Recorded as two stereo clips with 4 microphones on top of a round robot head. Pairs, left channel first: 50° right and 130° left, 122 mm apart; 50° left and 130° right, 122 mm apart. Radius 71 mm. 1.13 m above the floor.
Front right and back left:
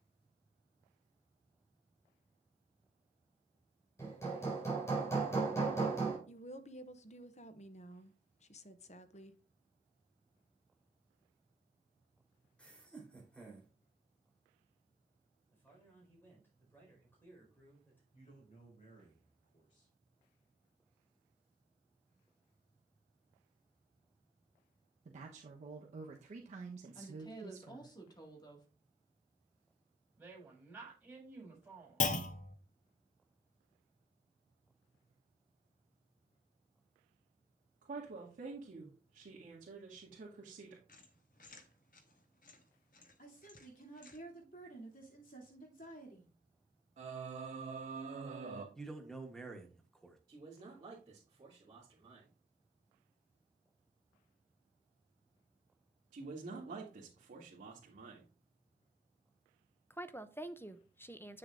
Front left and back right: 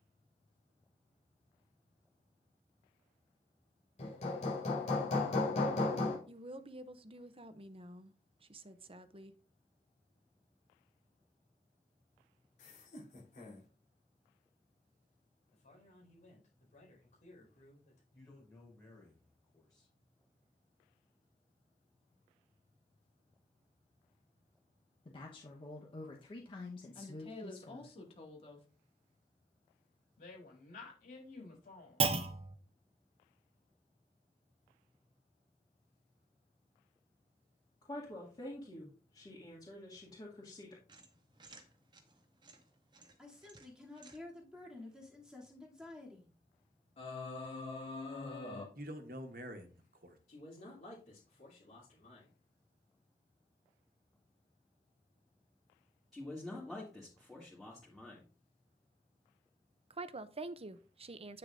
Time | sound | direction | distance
4.0 | hammering | 20° left | 4.5 m
6.3 | a woman speaking | 85° right | 0.6 m
12.6 | laughter | 30° left | 3.5 m
15.5 | a man speaking | 20° left | 5 m
18.1 | a man speaking | 5° right | 3.5 m
25.1 | a woman speaking | 100° left | 1.1 m
26.9 | a woman speaking | 5° left | 2 m
30.2 | a woman speaking | 50° left | 6 m
32.0 | a clunk | 85° right | 0.7 m
37.8 | a woman speaking | 110° left | 2 m
40.9 | a squeak | 75° right | 0.8 m
43.2 | a woman speaking | 45° right | 2.5 m
47.0 | singing | 100° left | 1.6 m
48.8 | a man speaking | 135° right | 1.1 m
50.3 | a man speaking | 70° left | 2.5 m
56.1 | a man speaking | 140° left | 1.9 m
59.9 | a woman speaking | 120° right | 0.5 m